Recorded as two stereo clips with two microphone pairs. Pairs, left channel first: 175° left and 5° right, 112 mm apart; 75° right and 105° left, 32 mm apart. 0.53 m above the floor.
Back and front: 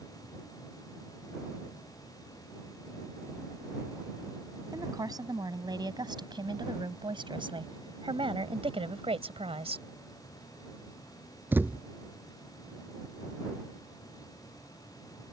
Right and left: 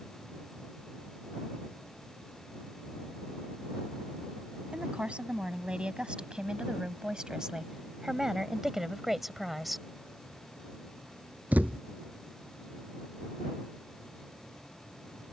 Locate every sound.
4.7 s a woman speaking: 50° left; by 9.9 s 10° left
11.5 s a thud: 65° left